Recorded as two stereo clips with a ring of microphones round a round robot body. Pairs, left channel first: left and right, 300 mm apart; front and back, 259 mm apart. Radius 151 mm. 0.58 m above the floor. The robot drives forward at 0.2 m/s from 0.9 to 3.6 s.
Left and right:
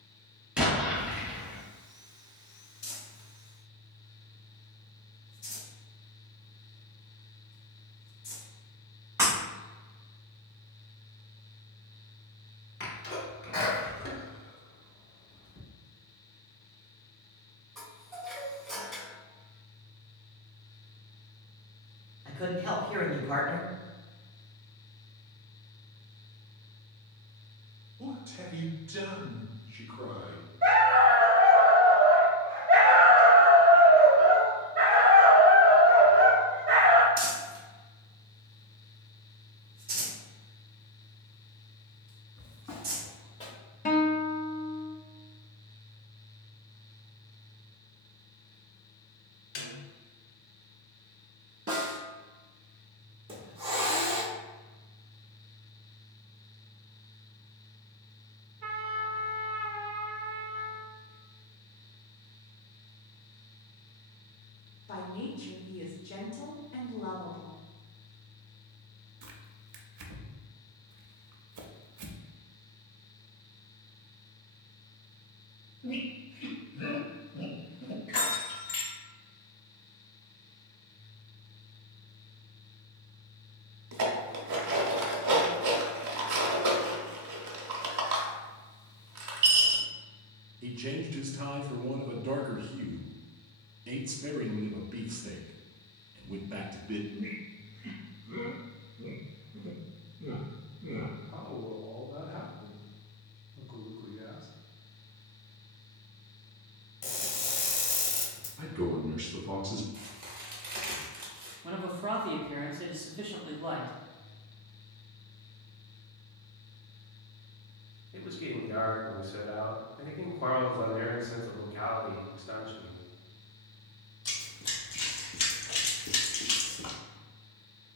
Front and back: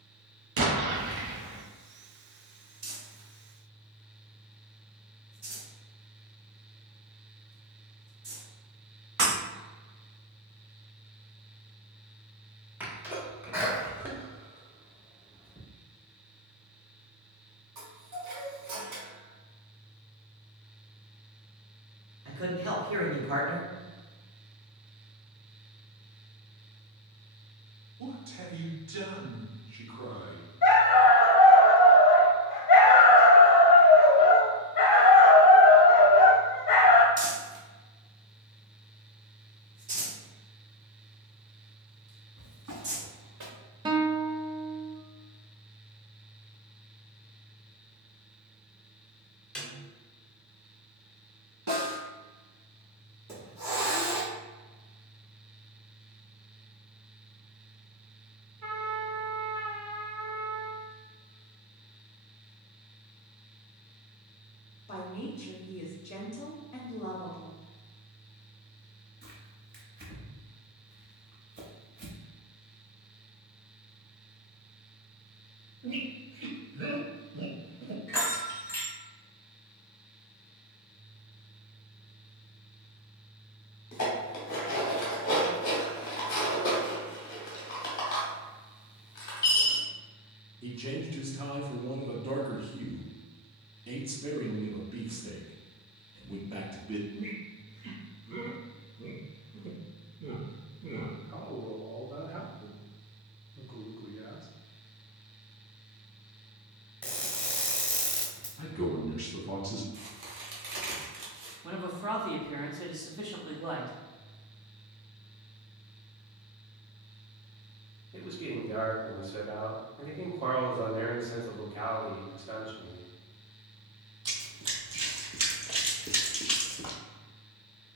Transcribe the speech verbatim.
Couldn't help hearing you, partner. What have you done? She cried. By nature, he is gentle and lovable. He changed his tie for one of a darker hue, ate sparingly of a beefsteak, and went back to bed. How will all that happen? Uncle Wiggily asked. I'd go and nurse the foxes. When of a frothy appearance, it is sufficiently light. It was getting dark when we set out, and making quarrels on their sense of locality astonished me.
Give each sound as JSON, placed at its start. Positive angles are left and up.
{"t": 0.6, "sound": "an explosion", "azimuth_deg": -175, "distance_m": 0.9}
{"t": 2.8, "sound": "crumpling", "azimuth_deg": 145, "distance_m": 1.9}
{"t": 9.2, "sound": "breaking glass", "azimuth_deg": -170, "distance_m": 1.3}
{"t": 12.8, "sound": "a sneeze", "azimuth_deg": 105, "distance_m": 1.4}
{"t": 17.8, "sound": "a chime", "azimuth_deg": 180, "distance_m": 1.6}
{"t": 22.2, "sound": "a man speaking", "azimuth_deg": 175, "distance_m": 1.8}
{"t": 28.0, "sound": "a man speaking", "azimuth_deg": -170, "distance_m": 1.8}
{"t": 30.6, "sound": "a dog barking", "azimuth_deg": -25, "distance_m": 0.5}
{"t": 37.2, "sound": "crumpling", "azimuth_deg": -135, "distance_m": 0.9}
{"t": 42.4, "sound": "footsteps", "azimuth_deg": 175, "distance_m": 1.9}
{"t": 43.9, "sound": "a guitar", "azimuth_deg": 125, "distance_m": 0.6}
{"t": 49.5, "sound": "a snare drum", "azimuth_deg": 85, "distance_m": 1.4}
{"t": 51.7, "sound": "a snare drum", "azimuth_deg": -155, "distance_m": 1.8}
{"t": 53.3, "sound": "a hiss", "azimuth_deg": -125, "distance_m": 1.1}
{"t": 58.6, "sound": "a trumpet", "azimuth_deg": -135, "distance_m": 0.6}
{"t": 64.9, "sound": "a woman speaking", "azimuth_deg": 55, "distance_m": 0.7}
{"t": 69.2, "sound": "tearing paper", "azimuth_deg": -120, "distance_m": 0.5}
{"t": 75.8, "sound": "a squeak", "azimuth_deg": 135, "distance_m": 0.9}
{"t": 78.1, "sound": "a bell", "azimuth_deg": 80, "distance_m": 1.6}
{"t": 83.9, "sound": "dishes clattering", "azimuth_deg": -60, "distance_m": 0.8}
{"t": 90.6, "sound": "a man speaking", "azimuth_deg": -130, "distance_m": 0.6}
{"t": 97.1, "sound": "a squeak", "azimuth_deg": -170, "distance_m": 1.8}
{"t": 101.3, "sound": "a man speaking", "azimuth_deg": 110, "distance_m": 1.1}
{"t": 107.0, "sound": "crushing", "azimuth_deg": 85, "distance_m": 1.4}
{"t": 108.6, "sound": "a man speaking", "azimuth_deg": -135, "distance_m": 1.3}
{"t": 109.9, "sound": "a crack", "azimuth_deg": -155, "distance_m": 1.1}
{"t": 111.6, "sound": "a man speaking", "azimuth_deg": -130, "distance_m": 0.8}
{"t": 118.1, "sound": "a man speaking", "azimuth_deg": 120, "distance_m": 1.5}
{"t": 124.2, "sound": "running footsteps", "azimuth_deg": 155, "distance_m": 1.5}